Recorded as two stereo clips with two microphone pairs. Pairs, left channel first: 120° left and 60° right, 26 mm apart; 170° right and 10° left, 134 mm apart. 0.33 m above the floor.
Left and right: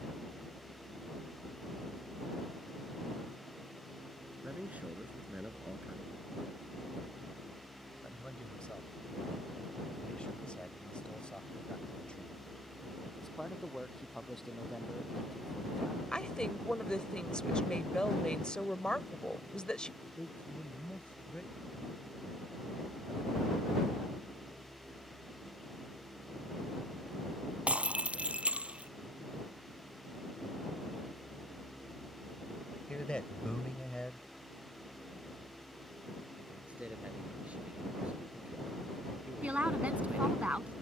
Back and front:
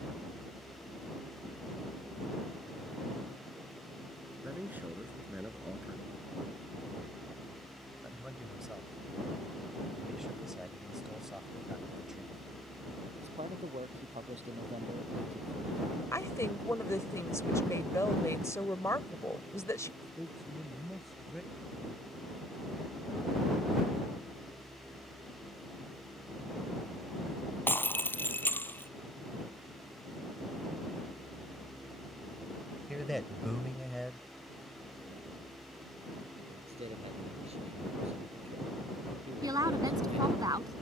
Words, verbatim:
rubbing shoulders with men of all kinds. Let him undo himself. He shook his head and stole softly back to the tree. As part of the work he published in November of nineteen forty-two. I think one of the things which made Bellarmine so remarkable was that she spoke to him most strictly. Hear that booming ahead? Instead of having be allowed events to fall about.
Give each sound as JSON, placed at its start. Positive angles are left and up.
{"t": 4.4, "sound": "a man speaking", "azimuth_deg": -65}
{"t": 8.0, "sound": "a man speaking", "azimuth_deg": 100}
{"t": 13.2, "sound": "a man speaking", "azimuth_deg": 45}
{"t": 16.1, "sound": "a woman speaking", "azimuth_deg": 145}
{"t": 20.0, "sound": "a man speaking", "azimuth_deg": 100}
{"t": 27.7, "sound": "breaking glass", "azimuth_deg": -95}
{"t": 32.9, "sound": "a man speaking", "azimuth_deg": 105}
{"t": 36.5, "sound": "a man speaking", "azimuth_deg": -25}
{"t": 39.4, "sound": "a woman speaking", "azimuth_deg": -50}